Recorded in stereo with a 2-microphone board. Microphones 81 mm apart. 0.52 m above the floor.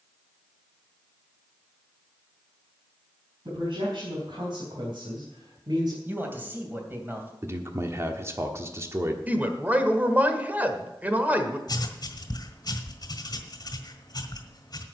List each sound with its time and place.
3.5 s a man speaking: 75° right (ahead or behind), 4.5 m; by 6.0 s 55° right (ahead or behind), 1.8 m
6.0 s a man speaking: 25° right (ahead or behind), 2.5 m
7.4 s a man speaking: 35° right (ahead or behind), 1.2 m
9.3 s a man speaking: 20° right (ahead or behind), 1.4 m
11.7 s writing: 55° left (ahead or behind), 1.5 m